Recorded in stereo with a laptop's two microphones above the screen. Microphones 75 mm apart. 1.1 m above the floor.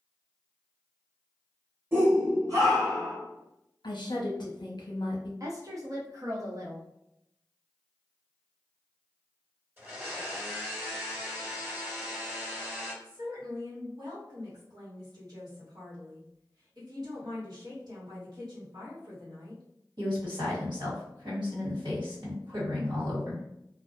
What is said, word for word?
I shuddered to think who might be. Esther's lip curled a little. Certainly, and welcome, exclaimed Mister Joseph heartily. If you don't mind a shakedown by the kitchen fire for the night. He was beside himself, crimson in the face and quivering all over.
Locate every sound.
1.9 s a shout: 30° right (ahead or behind), 1.2 m; by 3.2 s 50° right (ahead or behind), 1.1 m
3.8 s a woman speaking: 80° left, 0.8 m
5.4 s a woman speaking: 50° right (ahead or behind), 0.7 m
9.8 s a blender: 25° right (ahead or behind), 1.3 m
13.0 s a woman speaking: 65° right (ahead or behind), 1.3 m
20.0 s a woman speaking: 80° right, 1.5 m